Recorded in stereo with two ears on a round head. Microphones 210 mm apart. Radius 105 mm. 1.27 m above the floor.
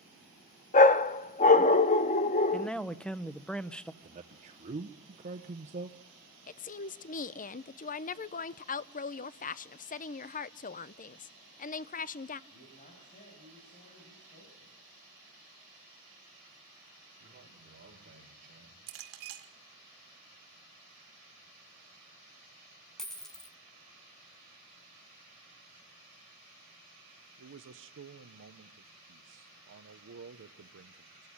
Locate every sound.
0.7 s a dog barking: 35° left (ahead or behind), 0.7 m
2.5 s a man speaking: 5° left (ahead or behind), 0.8 m
4.0 s a man speaking: 30° right (ahead or behind), 0.9 m
6.5 s a woman speaking: 35° left (ahead or behind), 0.6 m
12.5 s a man speaking: 35° left (ahead or behind), 6.5 m
17.2 s a man speaking: 40° right (ahead or behind), 5.5 m
18.9 s a clink: 65° right (ahead or behind), 2 m
23.0 s a dropped coin: centre (ahead or behind), 1.0 m
27.4 s a man speaking: 55° right (ahead or behind), 0.9 m